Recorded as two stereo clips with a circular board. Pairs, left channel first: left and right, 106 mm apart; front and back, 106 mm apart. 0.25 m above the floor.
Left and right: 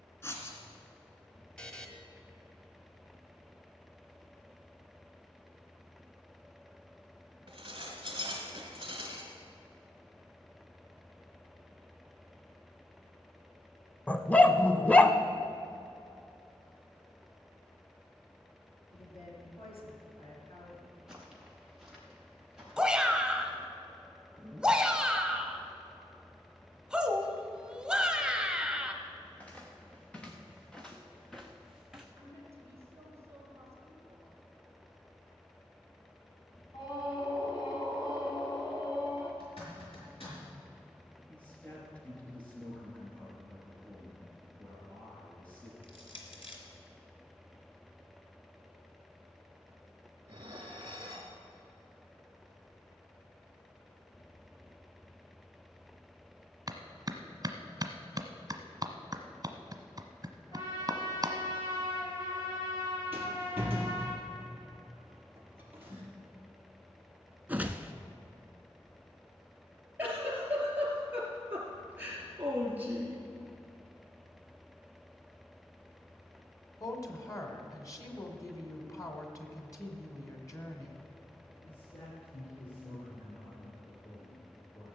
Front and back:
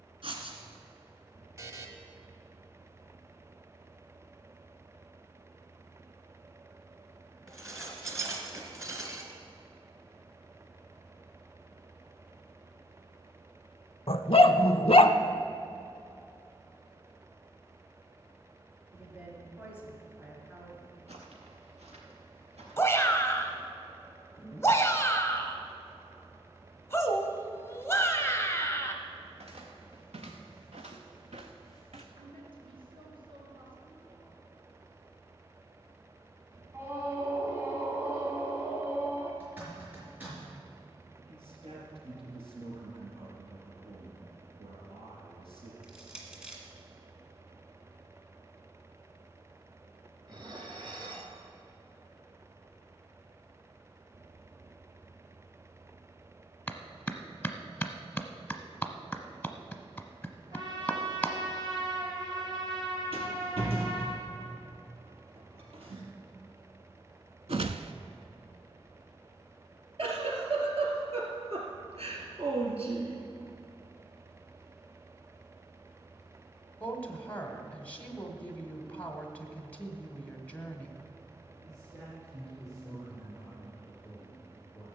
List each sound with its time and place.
0.2 s writing: 155° left, 1.6 m
1.6 s a buzzer: 165° left, 1.2 m
7.5 s dishes clattering: 120° right, 2 m
14.1 s a dog barking: 15° left, 0.6 m
18.9 s a woman speaking: 105° left, 3.5 m
21.1 s footsteps: 175° right, 3 m
22.8 s a shout: 20° right, 1.1 m
29.2 s footsteps: 165° left, 2.5 m; by 32.1 s 175° right, 1.2 m
32.2 s a woman speaking: 150° right, 4 m
36.7 s a scream: 115° left, 2 m
39.4 s a zipper: 105° left, 4.5 m
41.3 s a man speaking: 165° left, 4 m
45.8 s crushing: 100° left, 2.0 m
50.3 s dishes clattering: 135° right, 2.5 m
56.7 s a clap: 70° right, 0.9 m
60.5 s a trumpet: 130° left, 4 m
63.1 s a rattle: 160° right, 2.5 m
67.5 s a whoosh: 165° right, 0.6 m
70.0 s a giggle: 160° right, 2.5 m
76.8 s a woman speaking: 65° left, 1.5 m
81.6 s a man speaking: 85° left, 4.5 m